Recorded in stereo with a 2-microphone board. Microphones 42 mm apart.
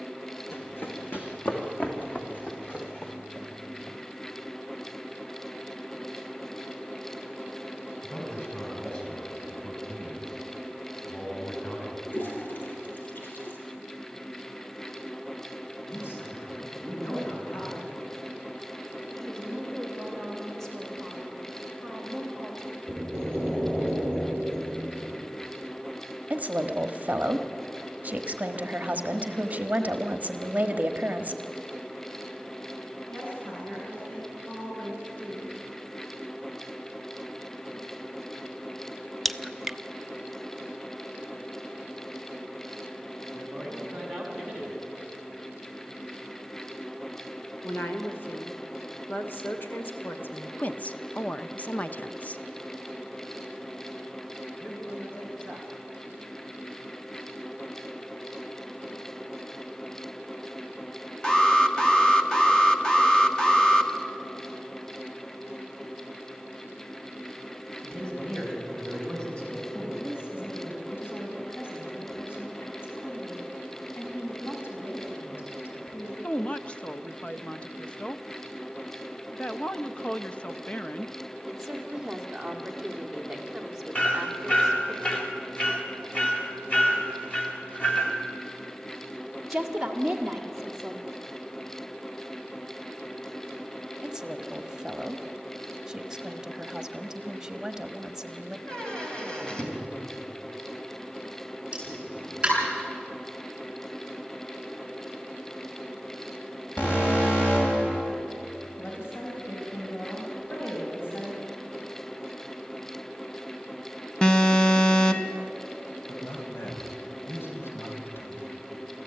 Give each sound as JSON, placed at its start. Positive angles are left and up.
{"t": 0.5, "sound": "running footsteps", "side_deg": 65, "distance_m": 2.5}
{"t": 8.0, "sound": "a man speaking", "side_deg": 30, "distance_m": 6.5}
{"t": 12.1, "sound": "a toilet flushing", "side_deg": 45, "distance_m": 3.5}
{"t": 15.9, "sound": "a man speaking", "side_deg": 70, "distance_m": 5.5}
{"t": 19.1, "sound": "a woman speaking", "side_deg": 5, "distance_m": 3.5}
{"t": 22.9, "sound": "knocking", "side_deg": -10, "distance_m": 7.0}
{"t": 26.3, "sound": "a woman speaking", "side_deg": -40, "distance_m": 1.3}
{"t": 33.1, "sound": "a woman speaking", "side_deg": 50, "distance_m": 7.5}
{"t": 39.2, "sound": "a crack", "side_deg": -5, "distance_m": 0.6}
{"t": 43.3, "sound": "a man speaking", "side_deg": 5, "distance_m": 5.0}
{"t": 47.6, "sound": "a woman speaking", "side_deg": 55, "distance_m": 2.0}
{"t": 50.6, "sound": "a woman speaking", "side_deg": 35, "distance_m": 0.7}
{"t": 54.6, "sound": "a man speaking", "side_deg": 25, "distance_m": 3.0}
{"t": 61.2, "sound": "an alarm", "side_deg": 20, "distance_m": 1.2}
{"t": 67.8, "sound": "a man speaking", "side_deg": 20, "distance_m": 5.0}
{"t": 70.0, "sound": "a woman speaking", "side_deg": 65, "distance_m": 5.5}
{"t": 76.2, "sound": "a woman speaking", "side_deg": 30, "distance_m": 0.7}
{"t": 81.5, "sound": "a woman speaking", "side_deg": -10, "distance_m": 2.0}
{"t": 84.0, "sound": "hammering", "side_deg": 40, "distance_m": 3.0}
{"t": 89.5, "sound": "a woman speaking", "side_deg": -15, "distance_m": 1.6}
{"t": 94.0, "sound": "a woman speaking", "side_deg": -10, "distance_m": 1.2}
{"t": 98.7, "sound": "a squeak", "side_deg": 20, "distance_m": 3.0}
{"t": 101.7, "sound": "a pop", "side_deg": -25, "distance_m": 9.5}
{"t": 106.8, "sound": "an alarm", "side_deg": 60, "distance_m": 5.0}
{"t": 108.8, "sound": "a woman speaking", "side_deg": 65, "distance_m": 5.0}
{"t": 114.2, "sound": "an alarm", "side_deg": 15, "distance_m": 0.9}
{"t": 116.1, "sound": "a man speaking", "side_deg": 80, "distance_m": 3.0}